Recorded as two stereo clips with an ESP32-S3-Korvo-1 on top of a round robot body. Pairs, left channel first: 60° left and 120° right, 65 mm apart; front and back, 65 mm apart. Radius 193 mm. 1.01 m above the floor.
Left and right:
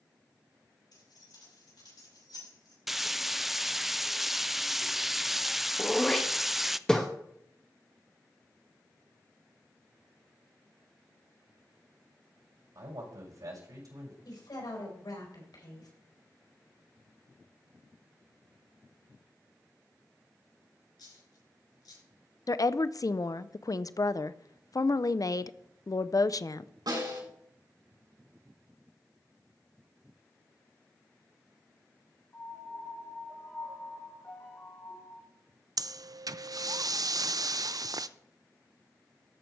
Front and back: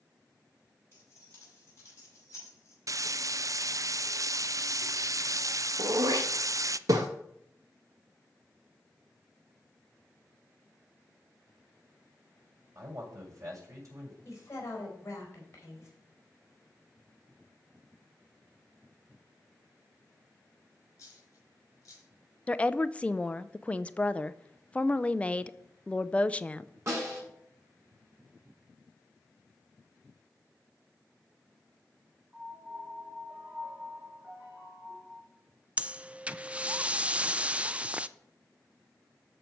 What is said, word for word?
I want the vestry to... He set out at rapid pace. Sir Edward Seymour, the Queen's brother, formerly made Lord Beauchamp.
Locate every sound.
0.9 s keys jangling: 55° left, 7 m; by 2.8 s 45° left, 6 m
2.9 s frying: 155° left, 0.6 m
5.8 s throat clearing: 140° left, 0.5 m
12.8 s a man speaking: 145° right, 6 m
14.2 s a woman speaking: 50° left, 5 m
21.0 s a dropped coin: 50° left, 4.5 m
22.5 s a woman speaking: 65° left, 0.6 m
26.9 s a snare drum: 135° right, 6 m
32.3 s a piano: 100° left, 3.5 m
35.8 s breathing: 110° right, 0.6 m